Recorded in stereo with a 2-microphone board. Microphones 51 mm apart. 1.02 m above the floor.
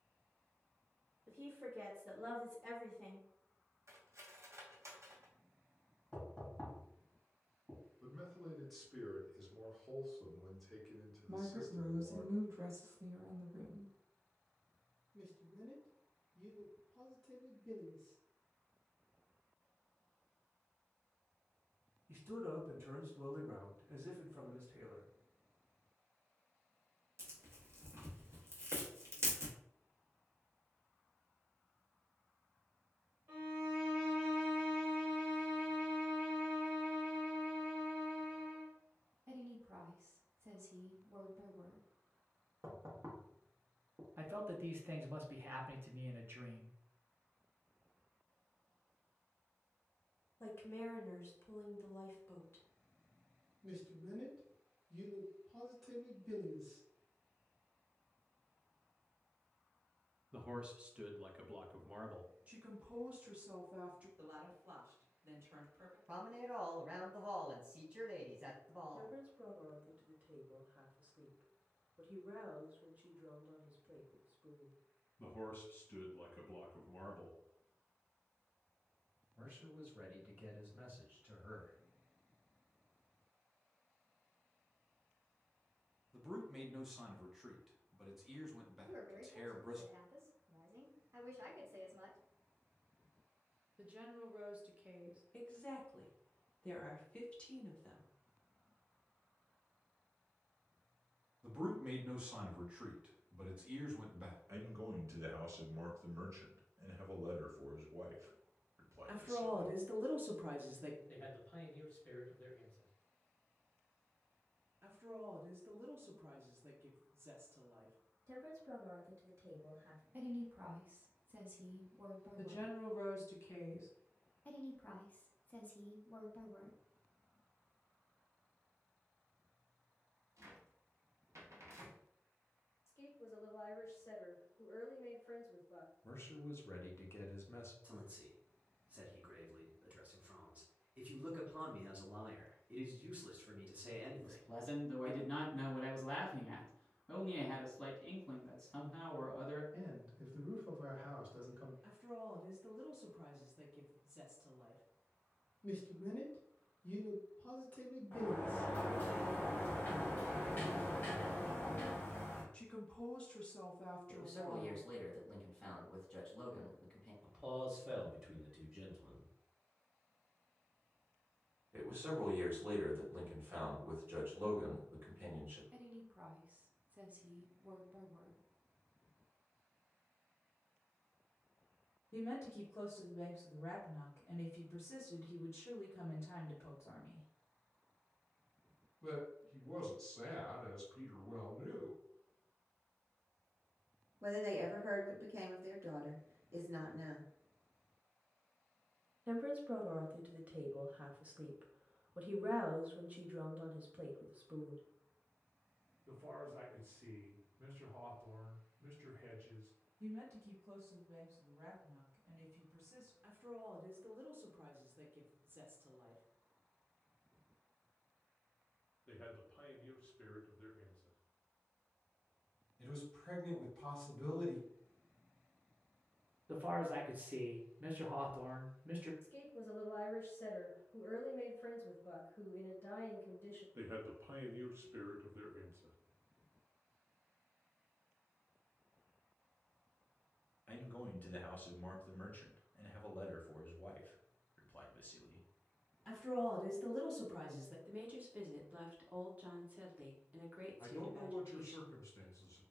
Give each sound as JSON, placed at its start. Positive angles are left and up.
{"t": 1.3, "sound": "a woman speaking", "side_deg": -55, "distance_m": 1.4}
{"t": 3.9, "sound": "cutlery clinking", "side_deg": -65, "distance_m": 0.7}
{"t": 6.1, "sound": "knocking", "side_deg": 10, "distance_m": 1.5}
{"t": 8.0, "sound": "a man speaking", "side_deg": 5, "distance_m": 1.0}
{"t": 11.3, "sound": "a woman speaking", "side_deg": -60, "distance_m": 1.0}
{"t": 15.1, "sound": "a man speaking", "side_deg": 5, "distance_m": 1.6}
{"t": 22.1, "sound": "a man speaking", "side_deg": -50, "distance_m": 1.4}
{"t": 27.2, "sound": "tearing paper", "side_deg": -55, "distance_m": 0.7}
{"t": 33.3, "sound": "a violin", "side_deg": -45, "distance_m": 1.3}
{"t": 39.3, "sound": "a woman speaking", "side_deg": -55, "distance_m": 1.3}
{"t": 42.6, "sound": "knocking", "side_deg": -65, "distance_m": 0.6}
{"t": 44.2, "sound": "a man speaking", "side_deg": -45, "distance_m": 0.6}
{"t": 50.4, "sound": "a woman speaking", "side_deg": 55, "distance_m": 0.8}
{"t": 53.6, "sound": "a man speaking", "side_deg": 0, "distance_m": 1.3}
{"t": 60.3, "sound": "a man speaking", "side_deg": -20, "distance_m": 0.5}
{"t": 62.5, "sound": "a woman speaking", "side_deg": -25, "distance_m": 0.7}
{"t": 64.2, "sound": "a woman speaking", "side_deg": -55, "distance_m": 1.1}
{"t": 66.1, "sound": "a woman speaking", "side_deg": -25, "distance_m": 1.1}
{"t": 68.9, "sound": "a woman speaking", "side_deg": -30, "distance_m": 0.9}
{"t": 75.2, "sound": "a man speaking", "side_deg": 45, "distance_m": 0.7}
{"t": 79.3, "sound": "a man speaking", "side_deg": -35, "distance_m": 1.3}
{"t": 86.1, "sound": "a man speaking", "side_deg": -5, "distance_m": 0.6}
{"t": 88.8, "sound": "a woman speaking", "side_deg": -60, "distance_m": 0.9}
{"t": 93.8, "sound": "a woman speaking", "side_deg": -25, "distance_m": 0.6}
{"t": 95.3, "sound": "a woman speaking", "side_deg": 25, "distance_m": 0.7}
{"t": 101.4, "sound": "a man speaking", "side_deg": -20, "distance_m": 0.8}
{"t": 104.5, "sound": "a man speaking", "side_deg": -80, "distance_m": 0.8}
{"t": 109.1, "sound": "a woman speaking", "side_deg": -35, "distance_m": 0.6}
{"t": 111.1, "sound": "a man speaking", "side_deg": 30, "distance_m": 0.9}
{"t": 114.8, "sound": "a woman speaking", "side_deg": -50, "distance_m": 0.6}
{"t": 118.3, "sound": "a woman speaking", "side_deg": -65, "distance_m": 1.3}
{"t": 120.1, "sound": "a woman speaking", "side_deg": -35, "distance_m": 0.7}
{"t": 122.4, "sound": "a woman speaking", "side_deg": 70, "distance_m": 0.9}
{"t": 124.5, "sound": "a woman speaking", "side_deg": 30, "distance_m": 0.6}
{"t": 130.4, "sound": "a cupboard door", "side_deg": -70, "distance_m": 0.7}
{"t": 132.9, "sound": "a woman speaking", "side_deg": 65, "distance_m": 0.9}
{"t": 136.0, "sound": "a man speaking", "side_deg": 55, "distance_m": 0.6}
{"t": 137.8, "sound": "a man speaking", "side_deg": -25, "distance_m": 0.9}
{"t": 144.2, "sound": "a man speaking", "side_deg": 10, "distance_m": 1.5}
{"t": 149.7, "sound": "a man speaking", "side_deg": -25, "distance_m": 1.2}
{"t": 151.8, "sound": "a woman speaking", "side_deg": -10, "distance_m": 1.2}
{"t": 155.6, "sound": "a man speaking", "side_deg": 30, "distance_m": 0.9}
{"t": 158.1, "sound": "a sliding door", "side_deg": 35, "distance_m": 0.9}
{"t": 162.5, "sound": "a woman speaking", "side_deg": 20, "distance_m": 0.7}
{"t": 164.1, "sound": "a man speaking", "side_deg": 15, "distance_m": 1.5}
{"t": 167.2, "sound": "a man speaking", "side_deg": -20, "distance_m": 0.8}
{"t": 171.7, "sound": "a man speaking", "side_deg": -45, "distance_m": 1.2}
{"t": 175.7, "sound": "a woman speaking", "side_deg": -30, "distance_m": 0.6}
{"t": 182.1, "sound": "a woman speaking", "side_deg": 55, "distance_m": 0.8}
{"t": 189.0, "sound": "a man speaking", "side_deg": 15, "distance_m": 1.5}
{"t": 194.2, "sound": "a woman speaking", "side_deg": -60, "distance_m": 0.8}
{"t": 199.3, "sound": "a woman speaking", "side_deg": -30, "distance_m": 0.7}
{"t": 206.1, "sound": "a man speaking", "side_deg": -60, "distance_m": 1.0}
{"t": 210.0, "sound": "a woman speaking", "side_deg": -60, "distance_m": 0.9}
{"t": 213.2, "sound": "a woman speaking", "side_deg": -40, "distance_m": 0.7}
{"t": 219.1, "sound": "a man speaking", "side_deg": 20, "distance_m": 0.9}
{"t": 222.8, "sound": "a man speaking", "side_deg": 15, "distance_m": 1.5}
{"t": 226.5, "sound": "a man speaking", "side_deg": -30, "distance_m": 0.7}
{"t": 229.2, "sound": "a woman speaking", "side_deg": 50, "distance_m": 0.8}
{"t": 233.8, "sound": "a man speaking", "side_deg": -55, "distance_m": 0.7}
{"t": 240.7, "sound": "a man speaking", "side_deg": 35, "distance_m": 0.7}
{"t": 246.1, "sound": "a woman speaking", "side_deg": 15, "distance_m": 1.5}
{"t": 247.8, "sound": "a woman speaking", "side_deg": -30, "distance_m": 0.7}
{"t": 250.8, "sound": "a man speaking", "side_deg": 70, "distance_m": 1.0}